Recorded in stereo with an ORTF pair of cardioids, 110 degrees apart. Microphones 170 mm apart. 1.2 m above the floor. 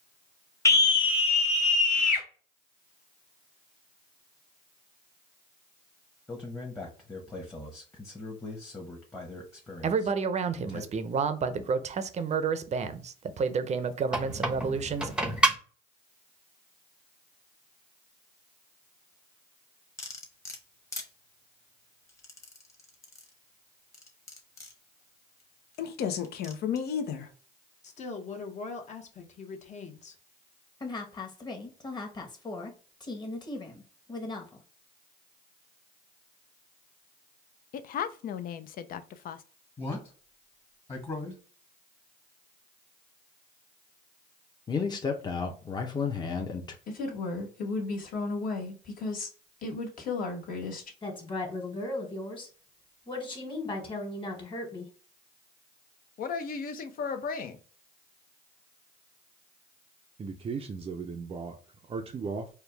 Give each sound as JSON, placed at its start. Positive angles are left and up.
{"t": 0.7, "sound": "a scream", "azimuth_deg": 15, "distance_m": 1.1}
{"t": 6.3, "sound": "a man speaking", "azimuth_deg": 15, "distance_m": 1.1}
{"t": 9.8, "sound": "a man speaking", "azimuth_deg": -40, "distance_m": 0.6}
{"t": 14.1, "sound": "a squeak", "azimuth_deg": -5, "distance_m": 0.8}
{"t": 20.0, "sound": "cutlery clinking", "azimuth_deg": 15, "distance_m": 1.2}
{"t": 25.8, "sound": "a woman speaking", "azimuth_deg": 70, "distance_m": 0.9}
{"t": 27.8, "sound": "a woman speaking", "azimuth_deg": 45, "distance_m": 1.1}
{"t": 30.8, "sound": "a woman speaking", "azimuth_deg": 25, "distance_m": 1.3}
{"t": 37.7, "sound": "a woman speaking", "azimuth_deg": 55, "distance_m": 0.5}
{"t": 39.8, "sound": "a man speaking", "azimuth_deg": 30, "distance_m": 1.8}
{"t": 44.7, "sound": "a man speaking", "azimuth_deg": 25, "distance_m": 0.8}
{"t": 46.9, "sound": "a woman speaking", "azimuth_deg": 55, "distance_m": 1.7}
{"t": 51.0, "sound": "a woman speaking", "azimuth_deg": 30, "distance_m": 1.8}
{"t": 56.2, "sound": "a woman speaking", "azimuth_deg": 55, "distance_m": 0.8}
{"t": 60.2, "sound": "a man speaking", "azimuth_deg": -30, "distance_m": 0.5}